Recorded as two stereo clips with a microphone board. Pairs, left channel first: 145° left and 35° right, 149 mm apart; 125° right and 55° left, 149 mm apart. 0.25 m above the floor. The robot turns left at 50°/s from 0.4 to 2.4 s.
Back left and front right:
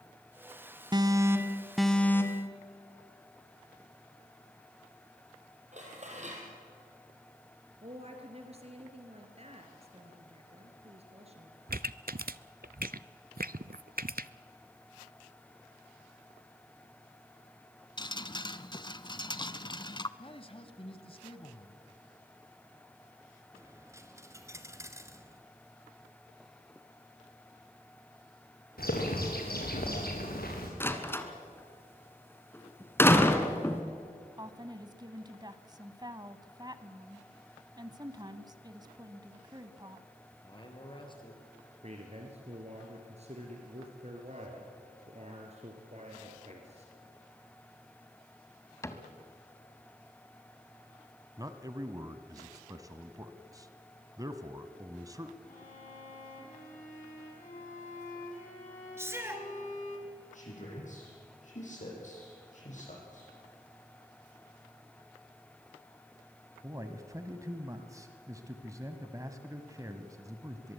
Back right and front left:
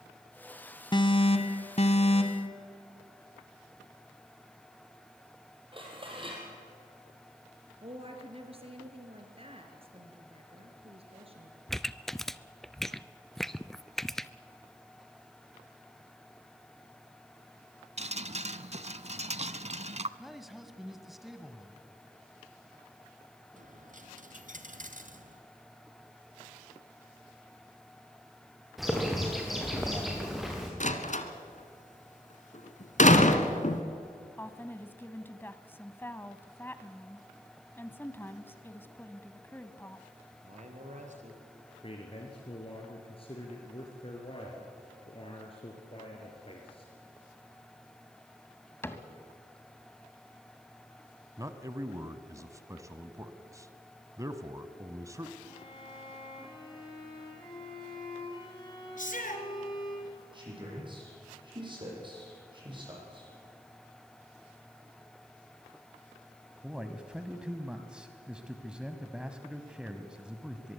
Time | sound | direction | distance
0.9 | an alarm | 80° right | 1.3 m
5.7 | dishes clattering | straight ahead | 5 m
7.8 | a woman speaking | 10° left | 3 m
11.7 | a pop | 35° right | 0.6 m
18.0 | dripping | 90° left | 0.6 m
20.2 | a man speaking | 145° left | 1.5 m
23.6 | a dropped coin | 35° left | 1.4 m
28.8 | a bird | 145° left | 4.5 m
30.8 | a door slam | 140° right | 1.7 m
34.4 | a woman speaking | 60° right | 1.2 m
40.3 | a man speaking | 90° left | 4.5 m
41.8 | a man speaking | 75° right | 3 m
48.8 | a cupboard door | 175° right | 1.3 m
51.4 | a man speaking | 10° left | 1.1 m
55.4 | a violin | 175° left | 6.5 m
59.0 | a shout | 105° right | 3 m
60.3 | a man speaking | 110° left | 9.5 m
66.6 | a man speaking | 20° right | 1.2 m